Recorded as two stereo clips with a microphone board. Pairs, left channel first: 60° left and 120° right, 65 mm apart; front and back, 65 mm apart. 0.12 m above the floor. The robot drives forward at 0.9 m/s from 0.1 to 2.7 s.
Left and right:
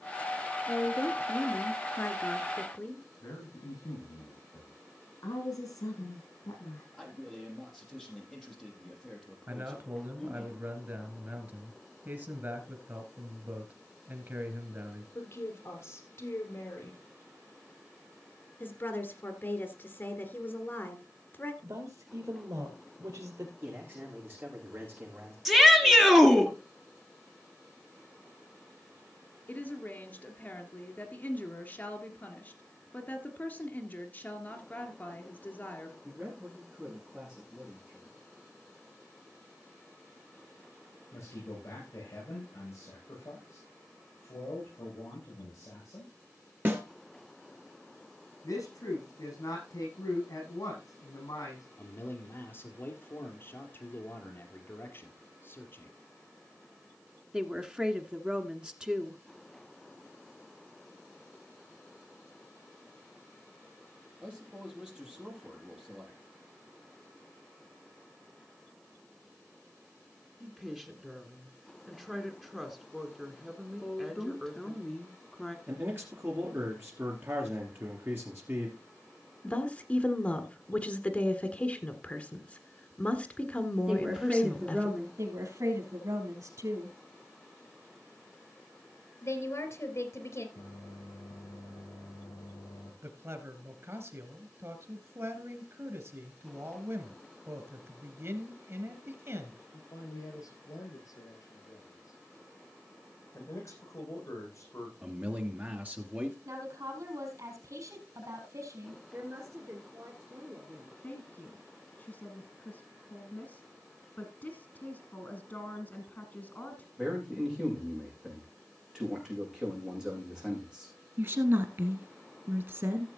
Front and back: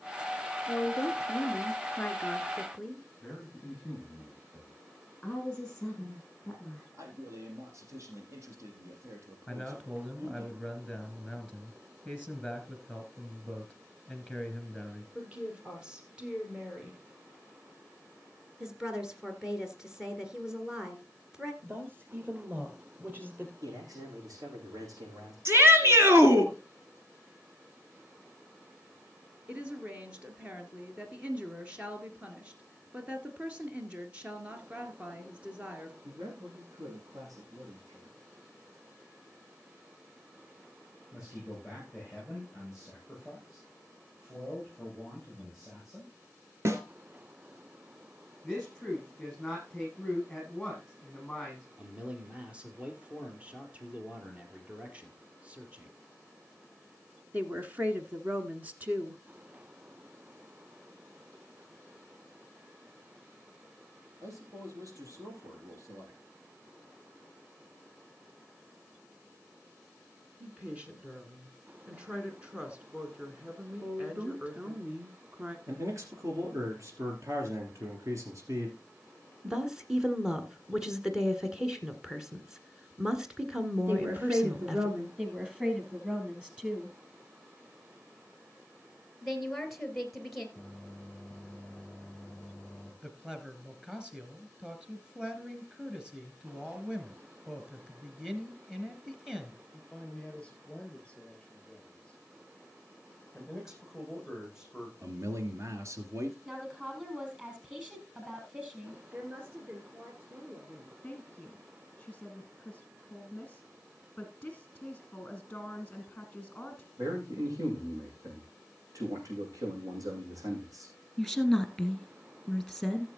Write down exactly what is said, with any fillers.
Oh, don't tell me, cried Garth quickly. Very easy, I was a seven at life. I really am not sufficiently interested in the affair to approach. I now told him I would run down the mountain, hasten back with help from the boat, and carry him down. Forgive us, dear Mary. His brothers forbade us to say that he was alive. Threat thus even love, which is the... He had accidentally discovered the redskin rat. Damn you! It is arranged, apparently, that the injurer shall be punished, but that the person injured shall not gratify his desire. He read what he could of classic literature. Must he go back to heaven unsacrificed, foiled for want of an assassin? This truth does not take root at once in the minds. A milling mass of white forms shot through the water in every direction, searching. They were afraid of the Romans, too. I suppose Mister Snowford will select. Be patient, darling, and try to trust both your heavenly oh, and don't your earthly. Tell me. Cry. An inexplicable urge spurred Tarzan to increasing speed. Thus, even love, which is the deification of persons, must become more they were impersonal. Afraid of the Romans. They were afraid of the Romans too. They knew we were too big to begin. The clever Boccaccio talks with flattering courtesy to all women, both at the beginning and at the end. You find we had a splendid selection of weapons. An inexplicable urge spurred a milling mass of white. Now the cobbler was as patient about fishing. There must have been quite many of them. Thank you, she said with crisp coldness, but distasteful as darns and patches are. Very inhuman, you may think, to want to go killing one's own descendants. You shall not be, Ruth said.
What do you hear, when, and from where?
0.7 s a woman speaking: 15° left, 2 m; by 3.0 s 90° left, 1.3 m
3.2 s a man speaking: 85° left, 7 m
5.2 s a woman speaking: 80° left, 8 m
6.9 s a man speaking: 150° left, 4.5 m
9.5 s a man speaking: 105° right, 1.9 m
15.2 s a woman speaking: 105° left, 4 m
18.6 s a woman speaking: 105° left, 2.5 m
21.6 s a woman speaking: 125° right, 3.5 m
23.6 s a man speaking: 175° right, 6.5 m
25.4 s a shout: 155° left, 2 m
29.5 s a woman speaking: 120° left, 2 m
36.0 s a man speaking: 165° left, 5 m
41.1 s a man speaking: 95° left, 7.5 m
46.6 s a snare drum: 165° right, 1.9 m
48.4 s a man speaking: 85° left, 6.5 m
51.8 s a man speaking: 115° left, 2.5 m
57.3 s a woman speaking: straight behind, 1.1 m
64.2 s a man speaking: 165° left, 4.5 m
70.4 s a woman speaking: 170° left, 1.7 m
73.8 s a woman speaking: 140° left, 1.2 m
75.7 s a man speaking: 165° right, 3 m
79.4 s a woman speaking: 110° left, 1.5 m
83.9 s a woman speaking: 175° left, 1.8 m
85.2 s a woman speaking: 105° right, 3 m
89.2 s a woman speaking: 90° left, 2.5 m
90.5 s a microwave: 70° left, 3.5 m
93.0 s a man speaking: 110° right, 2 m
99.7 s a man speaking: 75° left, 6 m
103.3 s a man speaking: 100° left, 7 m
105.0 s a man speaking: 175° right, 2.0 m
106.5 s a woman speaking: 110° right, 4.5 m
109.1 s a woman speaking: 140° right, 2.5 m
111.0 s a woman speaking: 55° left, 1.8 m
117.0 s a man speaking: 160° left, 6 m
121.2 s a woman speaking: 85° right, 1.6 m